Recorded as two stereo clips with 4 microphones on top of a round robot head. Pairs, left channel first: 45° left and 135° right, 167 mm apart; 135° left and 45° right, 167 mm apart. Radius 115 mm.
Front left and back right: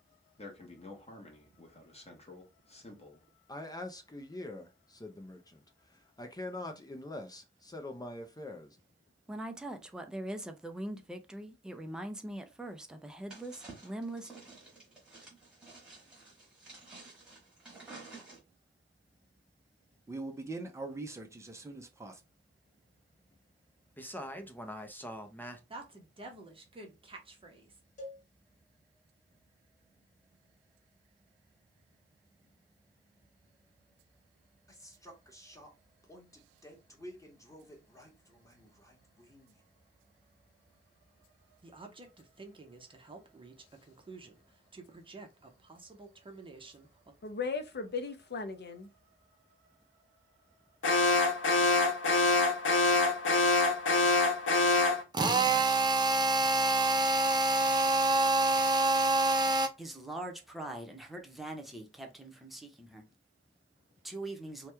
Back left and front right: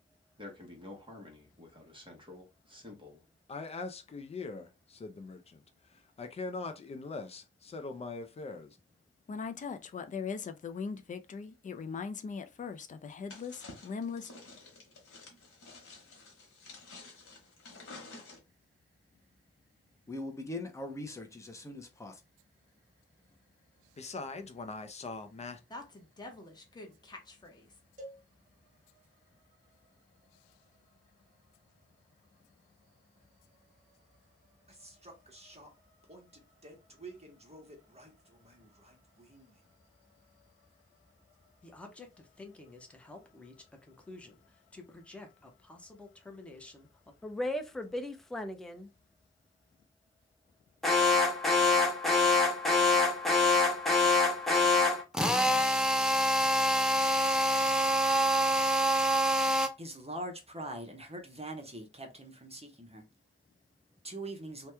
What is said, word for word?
There can be no harmony without a central, simple. I ask a year, said the merchant. I cannot, in less, settle my affairs. When I touch what there is of the winged victory, it reminds me at first of a headless, limbless... We will begin our researches as soon as possible. Besides, when I saw Matt... That's a devilish good catchphrase. I struck a sharp, pointed dead twig and drove it right through my right wing. The object of thinking is to help reach a conclusion, to project a possible termination of... Hooray for Biddy Flanagan. His large pride and hurt vanity kept him from seeking her. Two evenings later,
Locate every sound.
0.4 s a man speaking: 5° left, 1.1 m
3.5 s a man speaking: 105° left, 0.5 m
9.3 s a woman speaking: 145° left, 0.5 m
13.3 s a drawer: 140° left, 1.1 m
20.1 s a man speaking: straight behind, 0.7 m
24.0 s a man speaking: 120° left, 0.6 m
25.7 s a woman speaking: 175° right, 1.0 m
28.0 s a cowbell: straight ahead, 1.2 m
34.7 s a man speaking: 15° right, 1.2 m
41.6 s a man speaking: 150° right, 0.8 m
47.2 s a woman speaking: 45° left, 0.6 m
50.8 s an alarm: 45° left, 0.7 m
55.1 s a drill: 125° right, 0.6 m
59.8 s a man speaking: 45° right, 0.9 m